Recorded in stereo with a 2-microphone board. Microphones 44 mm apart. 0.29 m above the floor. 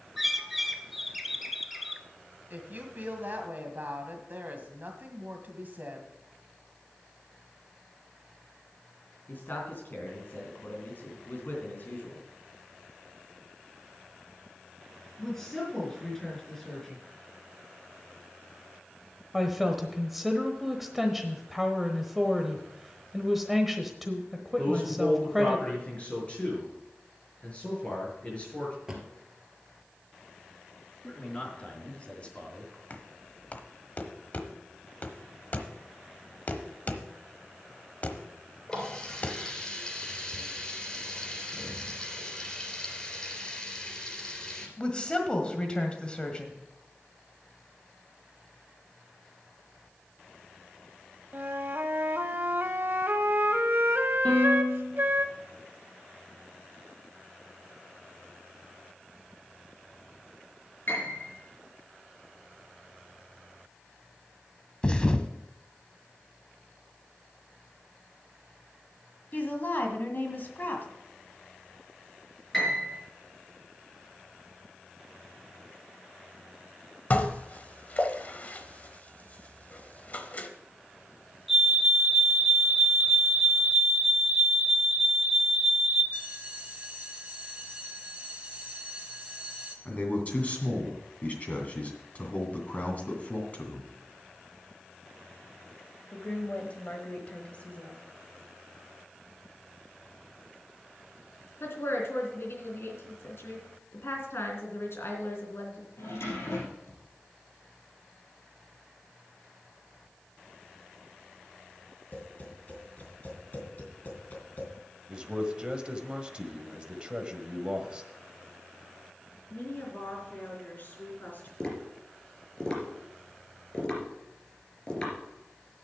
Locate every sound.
0.2 s a bird: 5° right (ahead or behind), 0.7 m
2.5 s a woman speaking: 50° right (ahead or behind), 2 m
9.3 s a man speaking: 50° left (ahead or behind), 3.5 m
15.2 s a woman speaking: 15° left (ahead or behind), 4.5 m
19.3 s a woman speaking: 5° right (ahead or behind), 1.1 m
24.6 s a man speaking: 30° left (ahead or behind), 5.5 m
28.9 s a drawer: 10° right (ahead or behind), 2.5 m
31.0 s a man speaking: 30° left (ahead or behind), 3.5 m
32.9 s knocking: 40° left (ahead or behind), 1.0 m
38.7 s a running tap: 15° left (ahead or behind), 3 m
44.8 s a woman speaking: 25° left (ahead or behind), 1.9 m
51.3 s a flute: 55° right (ahead or behind), 0.6 m
54.2 s a piano: 35° left (ahead or behind), 3 m
60.9 s a piano: 60° left (ahead or behind), 5 m
64.8 s a thud: 20° left (ahead or behind), 0.9 m
69.3 s a woman speaking: 50° left (ahead or behind), 2 m
72.5 s a piano: 10° left (ahead or behind), 5 m
77.1 s dishes clattering: 40° left (ahead or behind), 0.9 m
81.5 s a fire alarm: centre (ahead or behind), 2 m
86.1 s a bell: 30° right (ahead or behind), 1.5 m
89.8 s a man speaking: 35° left (ahead or behind), 2.5 m
96.1 s a woman speaking: 35° left (ahead or behind), 1.7 m
101.6 s a woman speaking: 70° left (ahead or behind), 3 m
106.0 s a drawer: 85° left, 4.5 m
112.1 s tapping: 40° left (ahead or behind), 3 m
115.1 s a man speaking: 20° right (ahead or behind), 1.3 m
119.5 s a woman speaking: 45° left (ahead or behind), 4 m
121.6 s tapping: 25° left (ahead or behind), 3.5 m